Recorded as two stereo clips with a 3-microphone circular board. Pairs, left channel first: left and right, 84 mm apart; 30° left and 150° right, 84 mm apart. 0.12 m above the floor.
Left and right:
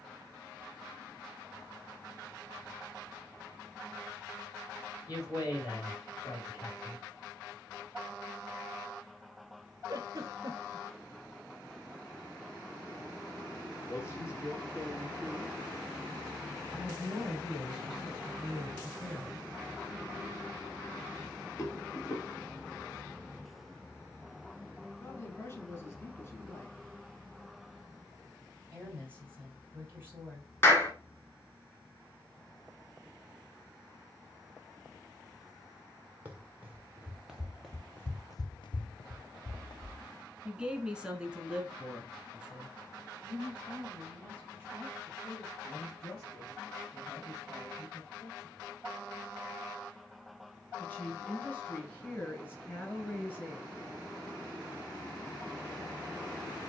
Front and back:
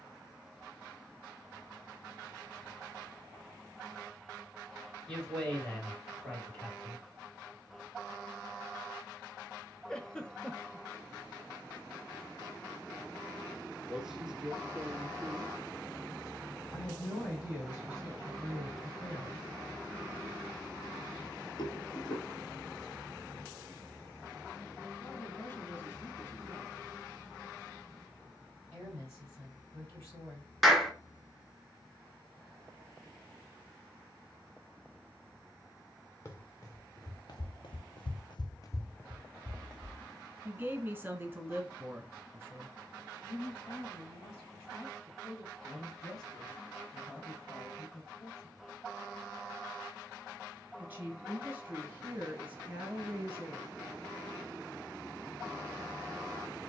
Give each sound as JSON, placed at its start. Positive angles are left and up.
{"t": 5.1, "sound": "a man speaking", "azimuth_deg": 105, "distance_m": 2.5}
{"t": 9.9, "sound": "a giggle", "azimuth_deg": -50, "distance_m": 0.7}
{"t": 13.9, "sound": "a man speaking", "azimuth_deg": 130, "distance_m": 1.9}
{"t": 16.7, "sound": "a woman speaking", "azimuth_deg": -10, "distance_m": 3.5}
{"t": 21.6, "sound": "a rattle", "azimuth_deg": 35, "distance_m": 1.4}
{"t": 25.0, "sound": "a man speaking", "azimuth_deg": 65, "distance_m": 1.3}
{"t": 28.7, "sound": "a woman speaking", "azimuth_deg": -30, "distance_m": 2.5}
{"t": 30.6, "sound": "a clap", "azimuth_deg": 120, "distance_m": 1.1}
{"t": 36.2, "sound": "running footsteps", "azimuth_deg": -25, "distance_m": 1.4}
{"t": 40.5, "sound": "a woman speaking", "azimuth_deg": -155, "distance_m": 1.1}
{"t": 43.2, "sound": "a woman speaking", "azimuth_deg": -30, "distance_m": 3.0}
{"t": 45.6, "sound": "a man speaking", "azimuth_deg": 5, "distance_m": 2.5}
{"t": 50.8, "sound": "a woman speaking", "azimuth_deg": 150, "distance_m": 1.7}